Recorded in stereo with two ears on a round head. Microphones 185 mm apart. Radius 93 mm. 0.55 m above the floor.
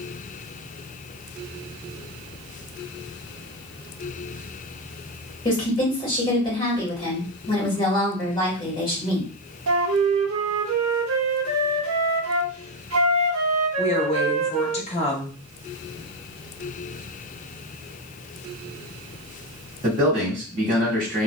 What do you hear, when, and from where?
5.5 s a woman speaking: 25° left (ahead or behind), 1.5 m
9.7 s a flute: 75° right (ahead or behind), 0.7 m
13.8 s a woman speaking: 30° left (ahead or behind), 0.9 m
19.8 s a man speaking: 20° right (ahead or behind), 1.4 m